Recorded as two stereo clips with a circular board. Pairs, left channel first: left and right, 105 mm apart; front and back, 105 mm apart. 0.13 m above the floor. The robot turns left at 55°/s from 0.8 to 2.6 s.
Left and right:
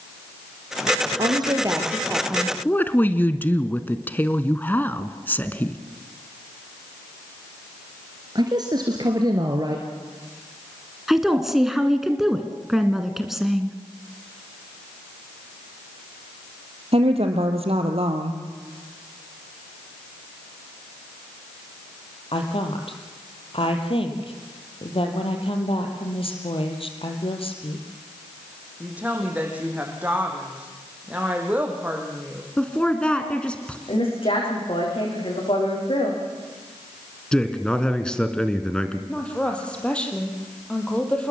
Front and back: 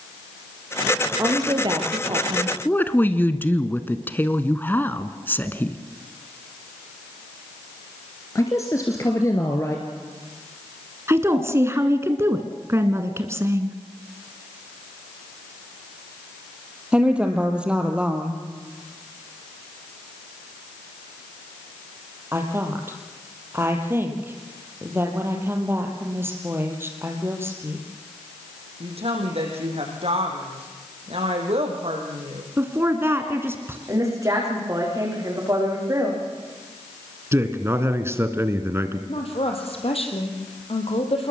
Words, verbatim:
Oliver wagged his head. "What will you do with the tail you have?" said he. "I guess this was covered in all right." "I don't see how he can do it," Grandmother kept saying. Henry Dunbar was not alone. "I thought, I think, that when I come back from this voyage, I will speak." "You tell me that you have daughters. Now I will pardon you." Before that, they're just... And Missus Jackson's boy came for him before they were through. Dick, not having slept any of the night before. Not for us especially, Uncle, but for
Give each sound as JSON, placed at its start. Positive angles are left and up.
{"t": 1.2, "sound": "a woman speaking", "azimuth_deg": -120, "distance_m": 3.0}
{"t": 2.6, "sound": "a woman speaking", "azimuth_deg": 45, "distance_m": 1.2}
{"t": 8.3, "sound": "a man speaking", "azimuth_deg": -55, "distance_m": 2.5}
{"t": 11.1, "sound": "a woman speaking", "azimuth_deg": -175, "distance_m": 1.6}
{"t": 16.9, "sound": "a woman speaking", "azimuth_deg": -100, "distance_m": 3.0}
{"t": 22.3, "sound": "a woman speaking", "azimuth_deg": 115, "distance_m": 4.0}
{"t": 28.8, "sound": "a woman speaking", "azimuth_deg": -165, "distance_m": 5.5}
{"t": 32.6, "sound": "a woman speaking", "azimuth_deg": 155, "distance_m": 1.6}
{"t": 33.9, "sound": "a woman speaking", "azimuth_deg": 120, "distance_m": 9.5}
{"t": 37.3, "sound": "a man speaking", "azimuth_deg": 160, "distance_m": 1.7}
{"t": 39.1, "sound": "a woman speaking", "azimuth_deg": 10, "distance_m": 4.5}